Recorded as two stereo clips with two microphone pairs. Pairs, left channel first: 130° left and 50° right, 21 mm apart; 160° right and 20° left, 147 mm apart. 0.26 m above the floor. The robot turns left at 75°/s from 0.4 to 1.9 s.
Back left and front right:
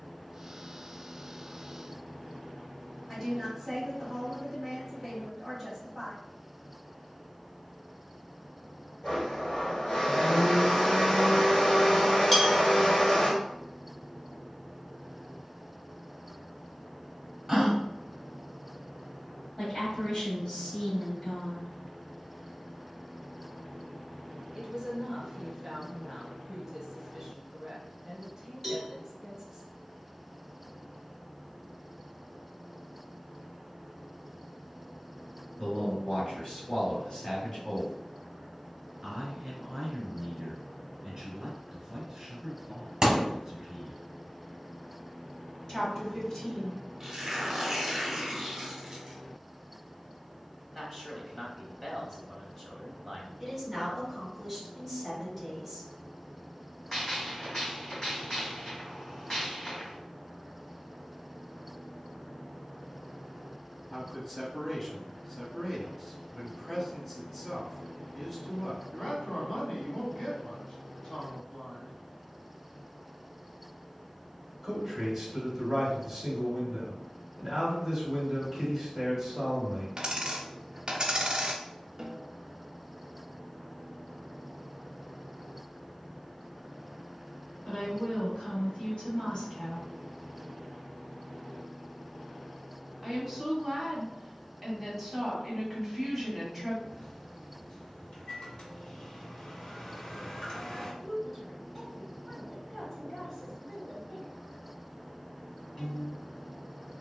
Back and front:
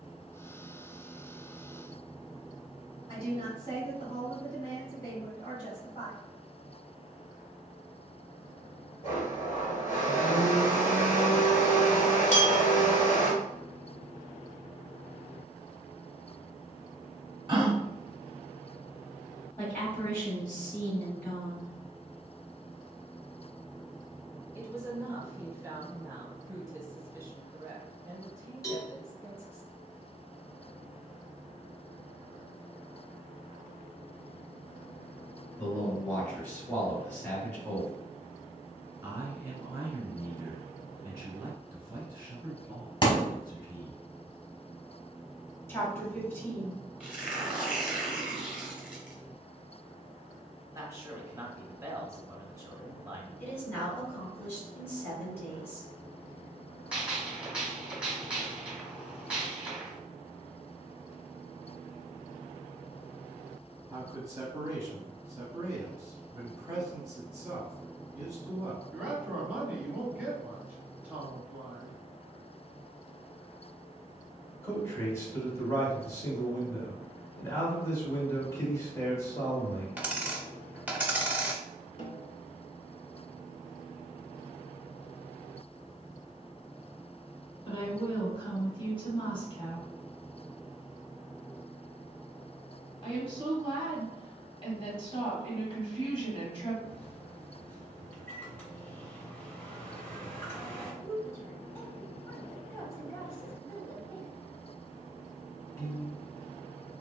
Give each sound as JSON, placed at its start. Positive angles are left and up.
{"t": 3.1, "sound": "a woman speaking", "azimuth_deg": -155, "distance_m": 1.7}
{"t": 9.0, "sound": "a blender", "azimuth_deg": 175, "distance_m": 1.1}
{"t": 12.3, "sound": "a bell", "azimuth_deg": -150, "distance_m": 1.3}
{"t": 17.5, "sound": "a gasp", "azimuth_deg": 10, "distance_m": 0.7}
{"t": 19.6, "sound": "a woman speaking", "azimuth_deg": 150, "distance_m": 1.6}
{"t": 24.6, "sound": "a woman speaking", "azimuth_deg": -25, "distance_m": 1.2}
{"t": 28.6, "sound": "a cowbell", "azimuth_deg": 175, "distance_m": 1.5}
{"t": 35.6, "sound": "a man speaking", "azimuth_deg": 125, "distance_m": 1.8}
{"t": 39.0, "sound": "a man speaking", "azimuth_deg": -35, "distance_m": 1.3}
{"t": 43.0, "sound": "a thud", "azimuth_deg": -110, "distance_m": 0.6}
{"t": 45.7, "sound": "a woman speaking", "azimuth_deg": 135, "distance_m": 1.1}
{"t": 47.0, "sound": "tearing paper", "azimuth_deg": -50, "distance_m": 1.2}
{"t": 50.7, "sound": "a man speaking", "azimuth_deg": 65, "distance_m": 1.1}
{"t": 53.4, "sound": "a woman speaking", "azimuth_deg": -120, "distance_m": 1.5}
{"t": 56.9, "sound": "a gunshot", "azimuth_deg": 95, "distance_m": 2.0}
{"t": 63.9, "sound": "a man speaking", "azimuth_deg": 70, "distance_m": 1.6}
{"t": 68.9, "sound": "a man speaking", "azimuth_deg": 90, "distance_m": 1.4}
{"t": 74.6, "sound": "a man speaking", "azimuth_deg": -175, "distance_m": 1.2}
{"t": 80.0, "sound": "a dropped coin", "azimuth_deg": -55, "distance_m": 0.5}
{"t": 82.0, "sound": "a snare drum", "azimuth_deg": -120, "distance_m": 0.6}
{"t": 87.7, "sound": "a woman speaking", "azimuth_deg": 150, "distance_m": 1.8}
{"t": 93.0, "sound": "a woman speaking", "azimuth_deg": -165, "distance_m": 1.4}
{"t": 96.9, "sound": "a microwave", "azimuth_deg": 125, "distance_m": 1.5}
{"t": 101.0, "sound": "a woman speaking", "azimuth_deg": 155, "distance_m": 1.1}
{"t": 105.8, "sound": "a piano", "azimuth_deg": 135, "distance_m": 2.0}